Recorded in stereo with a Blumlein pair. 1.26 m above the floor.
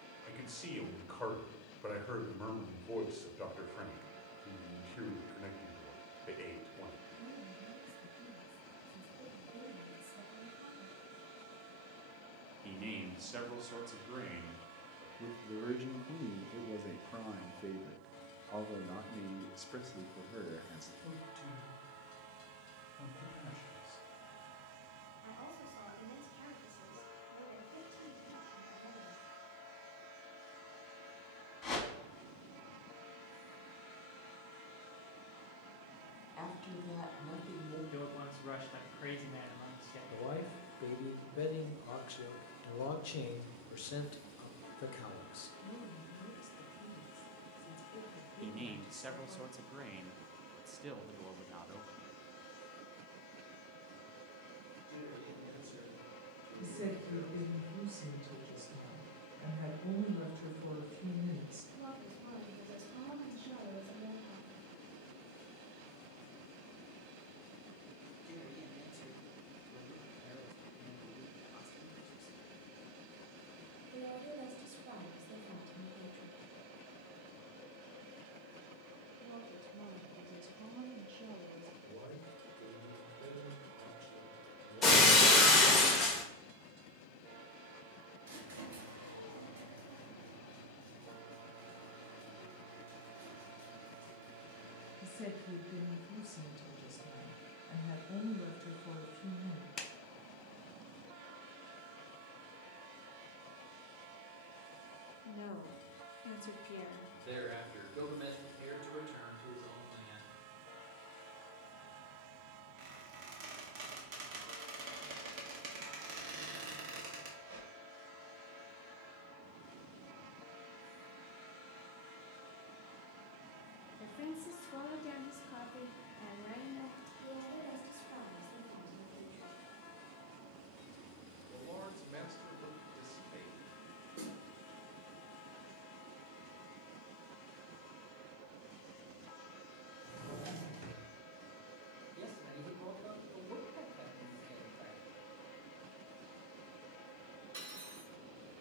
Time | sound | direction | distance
0.3 | a man speaking | straight ahead | 1.3 m
7.2 | a woman speaking | 65° right | 2 m
12.6 | a man speaking | 25° right | 1.0 m
15.2 | a man speaking | straight ahead | 0.7 m
21.0 | a man speaking | 15° left | 1.1 m
25.2 | a woman speaking | 65° right | 1.2 m
31.6 | a whoosh | 25° left | 1.2 m
36.4 | a woman speaking | 15° left | 1.5 m
37.9 | a man speaking | 40° left | 0.6 m
40.1 | a man speaking | 50° left | 0.6 m
45.6 | a woman speaking | 40° left | 0.8 m
48.4 | a man speaking | 10° right | 0.6 m
54.9 | a man speaking | 55° right | 1.3 m
56.6 | a woman speaking | 60° right | 1.9 m
61.7 | a woman speaking | 55° right | 1.2 m
68.2 | a man speaking | 25° left | 1.2 m
73.9 | a woman speaking | 50° right | 1.5 m
79.2 | a woman speaking | 50° right | 0.8 m
81.8 | a man speaking | 40° right | 1.3 m
84.8 | breaking glass | 20° left | 1.0 m
88.2 | a squeak | 60° right | 1.3 m
95.0 | a woman speaking | 35° left | 1.0 m
99.8 | a clap | 25° left | 0.6 m
105.2 | a woman speaking | 55° left | 0.5 m
107.2 | a man speaking | 40° right | 1.2 m
112.8 | a squeak | 45° right | 1.1 m
117.4 | a whoosh | 65° right | 1.7 m
124.0 | a woman speaking | 25° left | 0.6 m
127.2 | a woman speaking | 65° right | 1.5 m
131.5 | a man speaking | 25° right | 1.3 m
134.2 | a snare drum | 55° right | 1.4 m
140.0 | a drawer | 45° right | 1.6 m
142.2 | a man speaking | 35° right | 1.1 m
147.5 | cutlery clinking | 60° right | 1.7 m